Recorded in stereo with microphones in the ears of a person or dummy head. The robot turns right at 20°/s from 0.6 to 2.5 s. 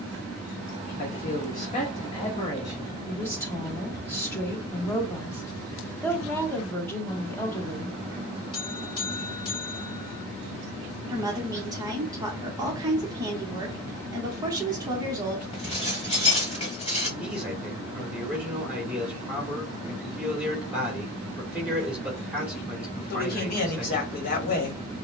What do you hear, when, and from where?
1.0 s a man speaking: 125° left, 0.9 m; by 3.0 s 155° left, 0.9 m
3.1 s a woman speaking: 15° left (ahead or behind), 1.0 m
8.5 s a buzzer: 30° left (ahead or behind), 1.5 m
11.1 s a woman speaking: 15° right (ahead or behind), 0.9 m
15.5 s dishes clattering: 35° left (ahead or behind), 1.3 m
17.2 s a man speaking: 10° right (ahead or behind), 2 m
23.1 s a man speaking: 45° left (ahead or behind), 1.0 m